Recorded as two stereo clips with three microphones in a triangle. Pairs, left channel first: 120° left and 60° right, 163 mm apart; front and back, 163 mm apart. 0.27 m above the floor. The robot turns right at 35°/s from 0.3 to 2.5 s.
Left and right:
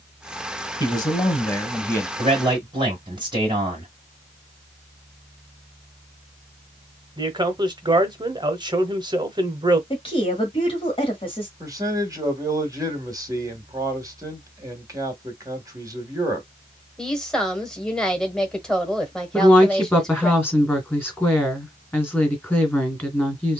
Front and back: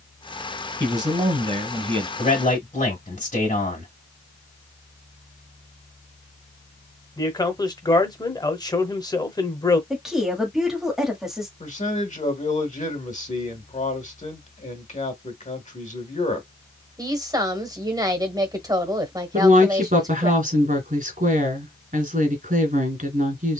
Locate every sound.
0.8 s a man speaking: 145° left, 1.4 m; by 2.1 s 170° right, 1.4 m
2.2 s a man speaking: 20° right, 1.7 m; by 3.9 s 5° right, 1.7 m
7.2 s a man speaking: 35° right, 1.0 m
9.9 s a woman speaking: 95° left, 1.4 m
11.6 s a man speaking: straight ahead, 1.6 m
17.0 s a woman speaking: 160° right, 1.3 m
19.3 s a woman speaking: 165° right, 1.8 m